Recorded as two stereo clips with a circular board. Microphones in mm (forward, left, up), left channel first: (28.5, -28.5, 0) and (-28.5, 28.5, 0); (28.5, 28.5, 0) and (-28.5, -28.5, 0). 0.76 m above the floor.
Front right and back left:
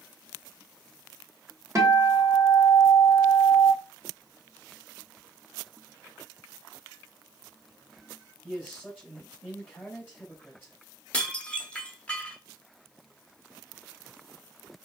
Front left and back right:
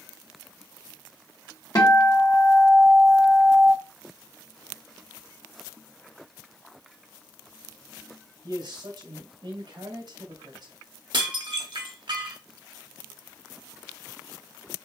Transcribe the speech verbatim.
He is such an incarnate hypocrite.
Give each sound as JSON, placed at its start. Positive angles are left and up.
{"t": 1.8, "sound": "a guitar", "azimuth_deg": 85, "distance_m": 1.5}
{"t": 8.4, "sound": "a man speaking", "azimuth_deg": -145, "distance_m": 2.5}
{"t": 11.1, "sound": "dishes clattering", "azimuth_deg": -120, "distance_m": 0.8}